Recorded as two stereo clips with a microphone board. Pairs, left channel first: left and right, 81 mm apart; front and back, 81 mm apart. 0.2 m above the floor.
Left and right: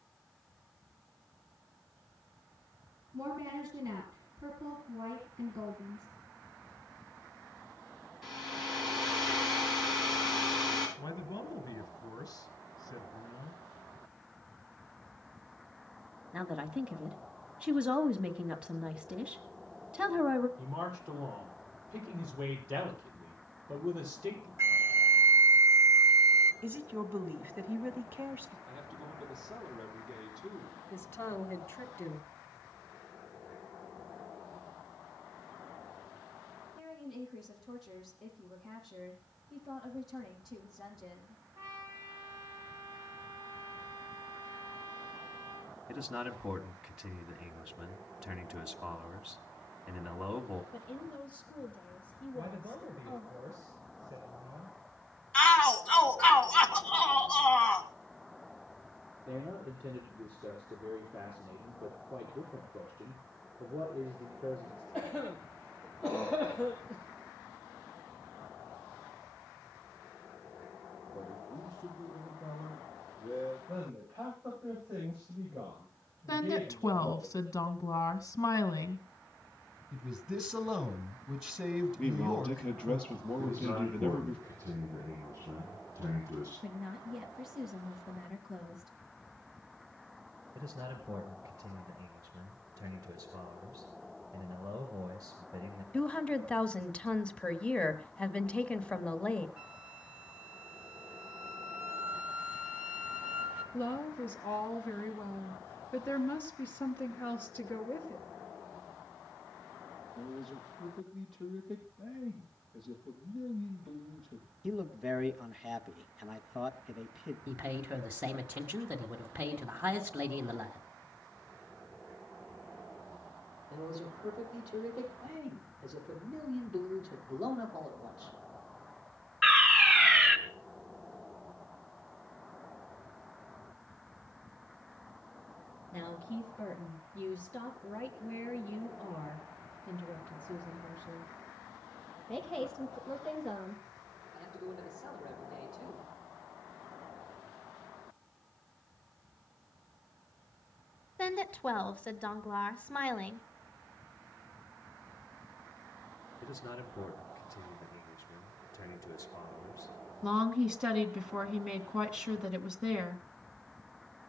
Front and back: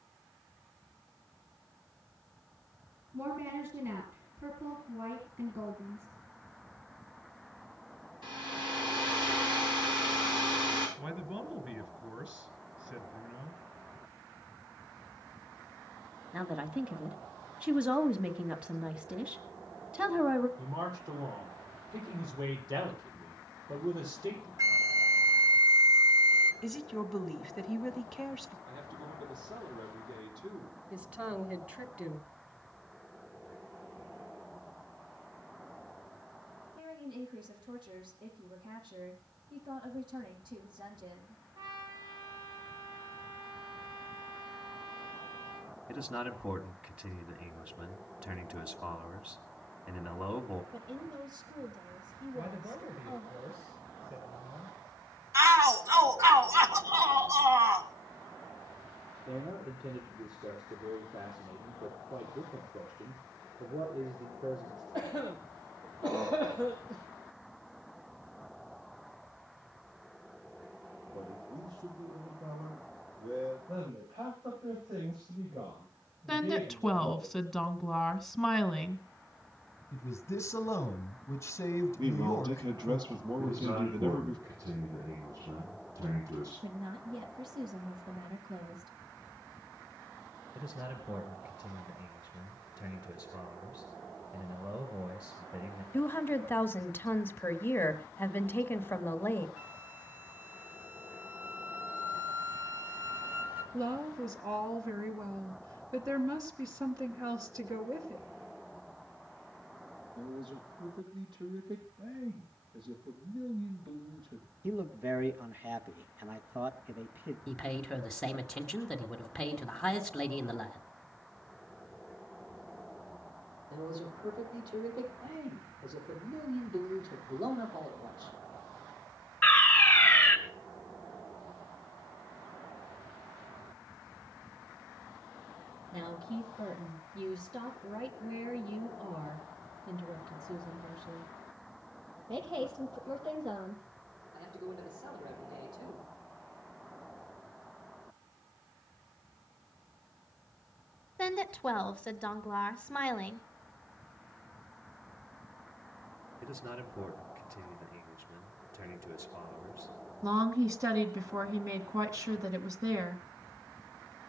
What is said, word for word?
More banners went out, purple, white, and gold ones. Why, the bumblebee, of course, said Bruno. Now that I think of it, she was always making up some nice dish. Tell her I... Re- he marched along, picking his way delicately, but with a stately... Is it your belief that he really cares for... I have to go into the cellar every day, too. His tongue had tricked him. Fearing an increase of tortures if he were captured, he thought of returning to his dungeon. It is not important, continued the Englishman, turning to his followers, and in a low voice. But in those school days, he was... Why, the bumblebee, of course, said Bruno. Ow! Ow! Ow! Ow! Ow! Ow! They are not intended to discuss the very fascinating but quite different question of what is the president's... But if we should be in the power, well, then they packed up their things to be gone. Send at twelve, said Danglars, smiling. It was this alone which saved New York. Taking a dress with more rapidity than ever, continued the Englishman, turning to his... But not yet, for Susan was the matter closed. It is not important, continued the Englishman, turning to his followers, and in a low voice, bidding them... Two hundred thousand tons per year have been taken from the lake. Love is all very well, but there must be something else to go with it. It was a perfectly terrific thing, as if a million balloons had... He looked very unhappy, and I thought if a pit... He paid her the same attention that he would have paid to the highest lady in the land. It was a perfectly terrific thing, as if a million balloons had blown up all at once. Now, Keith Burton, you stop right where you are, interrupted Susan harshly. Make haste and put more things on. I have to go into the cellar every day, too. Send at twelve, said Danglars, smiling. It is not important, continued the Englishman, turning to his followers. Long he studied before he made quite sure that it was there.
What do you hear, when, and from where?
3.1 s a woman speaking: 135° right, 4 m
8.2 s a hair dryer: straight behind, 9 m
11.0 s a man speaking: 115° left, 2.5 m
16.3 s a woman speaking: 135° right, 1.3 m
20.6 s a man speaking: 160° right, 7 m
24.6 s a flute: 140° right, 0.8 m
26.6 s a woman speaking: 90° right, 1.4 m
28.7 s a man speaking: 165° right, 5.5 m
30.9 s a woman speaking: 120° left, 1.5 m
36.8 s a woman speaking: 175° right, 7 m
41.5 s a trumpet: 145° right, 7 m
45.9 s a man speaking: 145° right, 1.5 m
50.7 s a woman speaking: 160° left, 4.5 m
52.3 s a man speaking: 145° right, 3.5 m
55.3 s a shout: 155° left, 1.8 m
59.3 s a man speaking: 155° right, 3.5 m
64.9 s a cough: 175° left, 5.5 m
71.1 s a man speaking: 155° left, 4.5 m
73.7 s a man speaking: 155° right, 9 m
76.3 s a woman speaking: 85° left, 1.4 m
79.9 s a man speaking: 5° right, 1.6 m
82.0 s a man speaking: 165° left, 4.5 m
83.4 s a man speaking: 145° right, 8 m
86.6 s a woman speaking: 175° right, 4 m
90.5 s a man speaking: 140° right, 3 m
95.9 s a woman speaking: 30° left, 1.1 m
99.6 s a flute: 140° right, 1.5 m
103.7 s a woman speaking: 150° left, 3 m
110.2 s a man speaking: straight behind, 7.5 m
114.6 s a man speaking: 165° right, 1.1 m
117.5 s a man speaking: 80° right, 1.2 m
123.7 s a man speaking: 160° right, 8.5 m
129.4 s a fire alarm: 10° right, 2.0 m
135.9 s a woman speaking: 155° left, 4.5 m
142.3 s a woman speaking: 170° left, 7 m
144.3 s a man speaking: 165° right, 8 m
151.2 s a woman speaking: 50° left, 1.1 m
156.4 s a man speaking: 135° left, 2.5 m
160.2 s a woman speaking: 165° right, 2 m